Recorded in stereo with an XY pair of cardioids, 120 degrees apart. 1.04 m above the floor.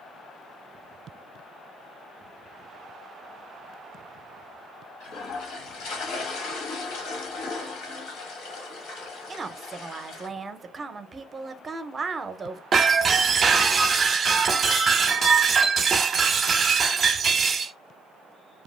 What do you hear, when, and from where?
5.0 s a toilet flushing: 70° left, 1.0 m
9.3 s a woman speaking: 25° right, 0.6 m
12.7 s breaking glass: 35° right, 0.7 m